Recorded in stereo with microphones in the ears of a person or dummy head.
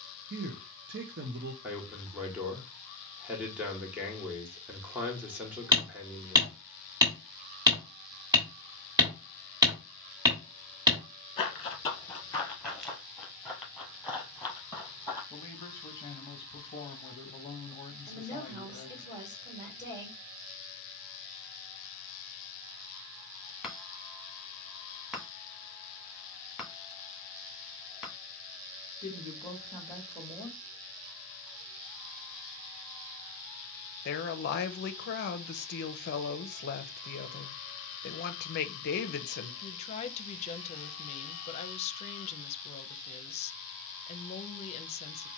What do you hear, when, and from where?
0.3 s a man speaking: 55° right (ahead or behind), 0.6 m
1.6 s a man speaking: 10° right (ahead or behind), 1.2 m
5.7 s hammering: 20° right (ahead or behind), 1.4 m
11.4 s running footsteps: 25° left (ahead or behind), 1.2 m; by 15.2 s 10° right (ahead or behind), 2.5 m
15.3 s a man speaking: 25° left (ahead or behind), 1.2 m
18.1 s a woman speaking: 25° right (ahead or behind), 2.5 m
23.6 s a chime: centre (ahead or behind), 1.4 m
29.0 s a woman speaking: 20° right (ahead or behind), 2 m
34.0 s a woman speaking: 50° left (ahead or behind), 0.6 m
39.6 s a woman speaking: 40° left (ahead or behind), 0.6 m